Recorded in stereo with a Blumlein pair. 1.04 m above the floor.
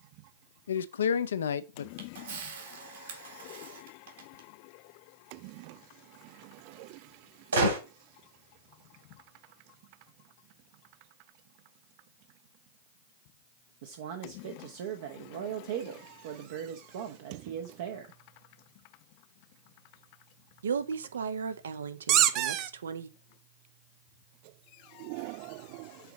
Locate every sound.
0.7 s a man speaking: 65° left, 0.5 m
2.0 s a camera shutter: 60° right, 2.0 m
7.5 s a gunshot: 70° right, 2.5 m
13.8 s a man speaking: 55° right, 0.8 m
20.6 s a woman speaking: 65° right, 0.7 m
22.1 s a squeak: 35° right, 0.6 m